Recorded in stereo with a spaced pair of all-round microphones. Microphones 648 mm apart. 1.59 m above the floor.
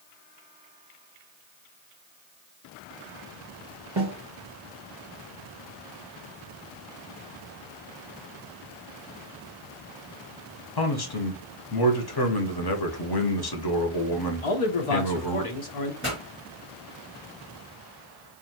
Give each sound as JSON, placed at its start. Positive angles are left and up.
{"t": 4.0, "sound": "a snare drum", "side_deg": -40, "distance_m": 1.4}
{"t": 10.8, "sound": "a man speaking", "side_deg": 40, "distance_m": 0.6}
{"t": 14.4, "sound": "a man speaking", "side_deg": 60, "distance_m": 0.7}
{"t": 16.0, "sound": "a pop", "side_deg": 15, "distance_m": 1.4}